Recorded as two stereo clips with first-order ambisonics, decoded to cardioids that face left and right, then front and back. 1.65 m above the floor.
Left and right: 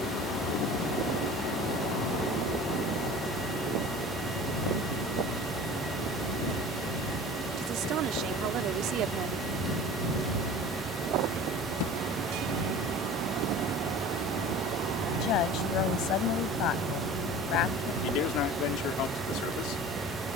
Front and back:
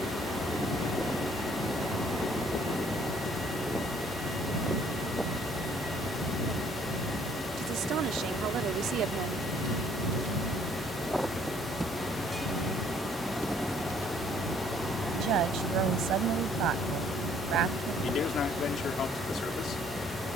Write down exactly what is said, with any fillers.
It's astonishing how little we see of him. The judge, growing suddenly thoughtful, wrapped. He dares not venture up to the surface.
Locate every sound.
7.6 s a woman speaking: 130° right
11.8 s a thud: 95° left
15.1 s a woman speaking: 135° left
18.0 s a man speaking: 55° left